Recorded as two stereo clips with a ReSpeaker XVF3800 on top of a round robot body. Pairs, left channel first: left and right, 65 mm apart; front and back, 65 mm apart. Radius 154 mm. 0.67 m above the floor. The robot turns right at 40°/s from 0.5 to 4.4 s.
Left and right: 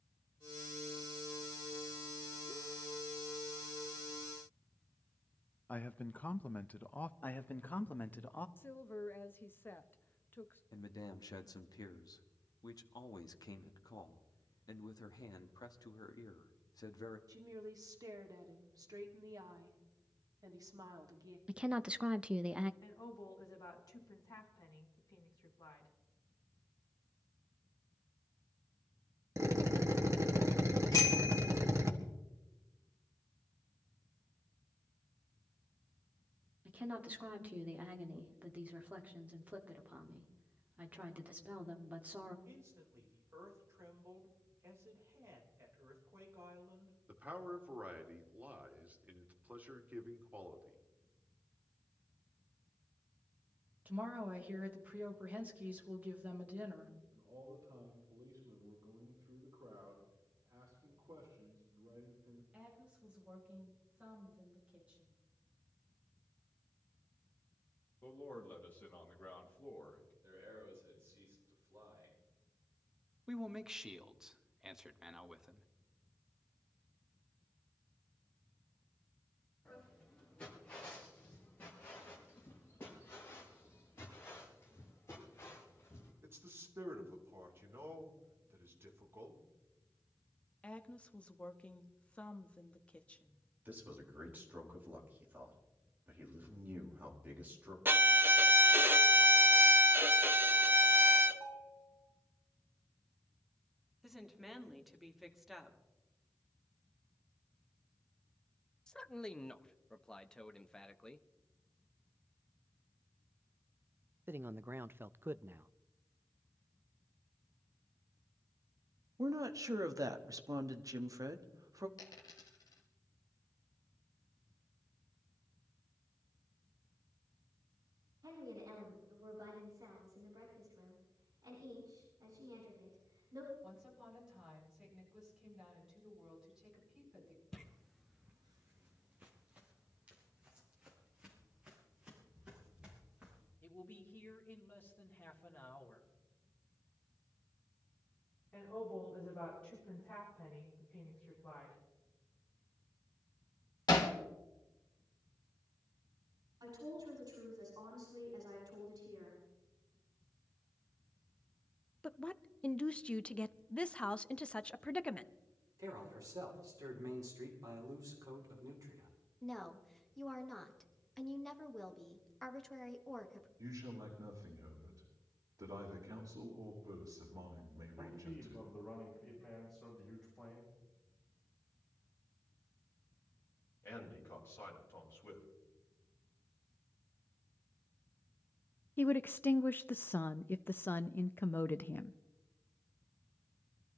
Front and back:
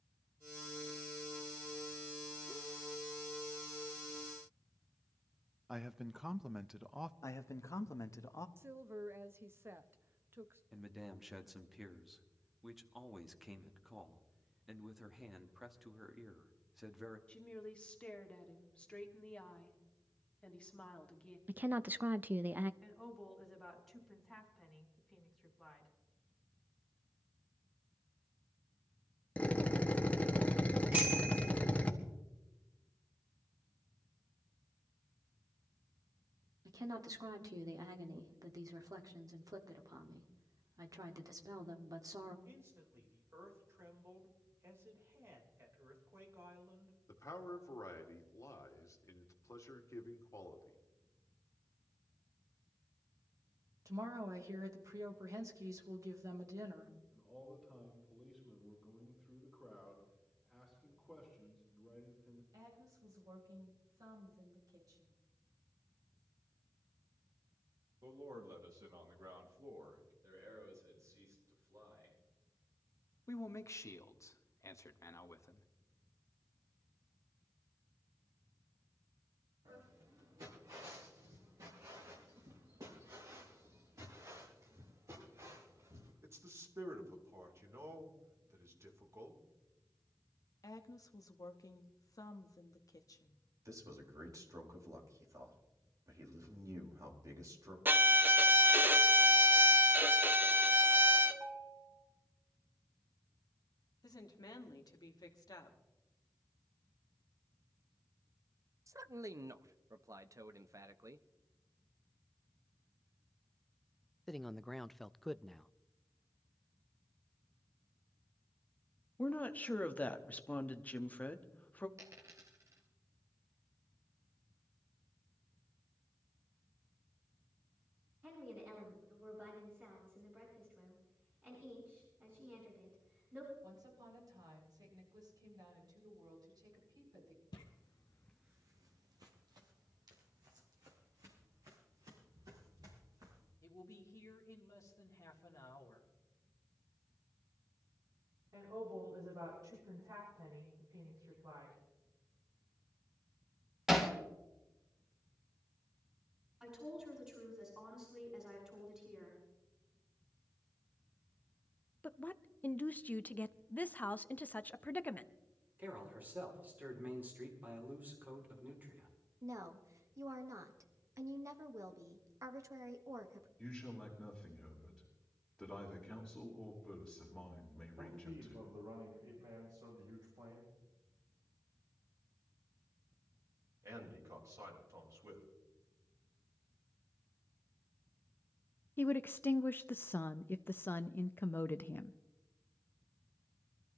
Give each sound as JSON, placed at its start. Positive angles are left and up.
{"t": 5.7, "sound": "a man speaking", "azimuth_deg": 105, "distance_m": 0.7}
{"t": 7.2, "sound": "a man speaking", "azimuth_deg": 30, "distance_m": 0.9}
{"t": 8.6, "sound": "a woman speaking", "azimuth_deg": 140, "distance_m": 0.9}
{"t": 10.7, "sound": "a man speaking", "azimuth_deg": 95, "distance_m": 1.3}
{"t": 17.3, "sound": "a woman speaking", "azimuth_deg": -70, "distance_m": 2.0}
{"t": 21.5, "sound": "a woman speaking", "azimuth_deg": -150, "distance_m": 0.7}
{"t": 22.8, "sound": "a woman speaking", "azimuth_deg": 90, "distance_m": 3.0}
{"t": 29.4, "sound": "a drill", "azimuth_deg": -65, "distance_m": 1.6}
{"t": 30.9, "sound": "a bicycle bell", "azimuth_deg": 120, "distance_m": 3.5}
{"t": 36.6, "sound": "a woman speaking", "azimuth_deg": -155, "distance_m": 1.8}
{"t": 42.5, "sound": "a man speaking", "azimuth_deg": -135, "distance_m": 3.5}
{"t": 47.1, "sound": "a man speaking", "azimuth_deg": -25, "distance_m": 2.0}
{"t": 53.9, "sound": "a woman speaking", "azimuth_deg": -155, "distance_m": 2.5}
{"t": 57.1, "sound": "a man speaking", "azimuth_deg": -95, "distance_m": 3.5}
{"t": 62.5, "sound": "a woman speaking", "azimuth_deg": -160, "distance_m": 3.5}
{"t": 68.0, "sound": "a man speaking", "azimuth_deg": 150, "distance_m": 3.5}
{"t": 70.2, "sound": "a man speaking", "azimuth_deg": -145, "distance_m": 9.0}
{"t": 73.3, "sound": "a man speaking", "azimuth_deg": -10, "distance_m": 1.2}
{"t": 79.7, "sound": "footsteps", "azimuth_deg": 165, "distance_m": 4.5}
{"t": 86.2, "sound": "a man speaking", "azimuth_deg": -140, "distance_m": 3.0}
{"t": 90.6, "sound": "a woman speaking", "azimuth_deg": 20, "distance_m": 1.1}
{"t": 93.7, "sound": "a man speaking", "azimuth_deg": -150, "distance_m": 4.0}
{"t": 97.8, "sound": "a violin", "azimuth_deg": -135, "distance_m": 1.0}
{"t": 101.3, "sound": "a ringtone", "azimuth_deg": -125, "distance_m": 6.5}
{"t": 104.0, "sound": "a woman speaking", "azimuth_deg": 0, "distance_m": 1.9}
{"t": 108.9, "sound": "a man speaking", "azimuth_deg": 165, "distance_m": 0.9}
{"t": 114.3, "sound": "a man speaking", "azimuth_deg": -85, "distance_m": 0.5}
{"t": 119.2, "sound": "a woman speaking", "azimuth_deg": -65, "distance_m": 1.2}
{"t": 122.0, "sound": "a dropped coin", "azimuth_deg": 125, "distance_m": 0.9}
{"t": 128.2, "sound": "a woman speaking", "azimuth_deg": -120, "distance_m": 6.5}
{"t": 133.6, "sound": "a woman speaking", "azimuth_deg": -170, "distance_m": 8.5}
{"t": 137.5, "sound": "footsteps", "azimuth_deg": 5, "distance_m": 1.3}
{"t": 143.6, "sound": "a man speaking", "azimuth_deg": 30, "distance_m": 2.5}
{"t": 148.5, "sound": "a woman speaking", "azimuth_deg": 160, "distance_m": 7.0}
{"t": 153.9, "sound": "hammering", "azimuth_deg": 95, "distance_m": 2.0}
{"t": 156.6, "sound": "a woman speaking", "azimuth_deg": -100, "distance_m": 6.0}
{"t": 162.0, "sound": "a woman speaking", "azimuth_deg": 35, "distance_m": 0.8}
{"t": 165.8, "sound": "a man speaking", "azimuth_deg": -120, "distance_m": 3.0}
{"t": 169.4, "sound": "a woman speaking", "azimuth_deg": 175, "distance_m": 1.4}
{"t": 173.6, "sound": "a man speaking", "azimuth_deg": -90, "distance_m": 3.0}
{"t": 178.0, "sound": "a man speaking", "azimuth_deg": 175, "distance_m": 3.5}
{"t": 183.8, "sound": "a man speaking", "azimuth_deg": 145, "distance_m": 4.5}
{"t": 189.0, "sound": "a woman speaking", "azimuth_deg": 40, "distance_m": 0.6}